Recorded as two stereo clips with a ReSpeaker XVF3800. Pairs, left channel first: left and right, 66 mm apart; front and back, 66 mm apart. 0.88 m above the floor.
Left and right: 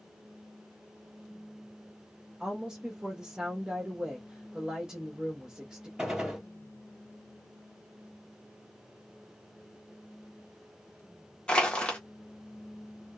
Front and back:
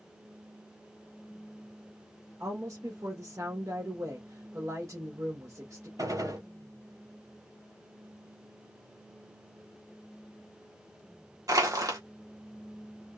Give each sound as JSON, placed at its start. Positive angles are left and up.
{"t": 2.4, "sound": "a woman speaking", "azimuth_deg": -170, "distance_m": 1.6}
{"t": 6.0, "sound": "a gunshot", "azimuth_deg": -170, "distance_m": 3.0}
{"t": 11.5, "sound": "crushing", "azimuth_deg": 160, "distance_m": 1.8}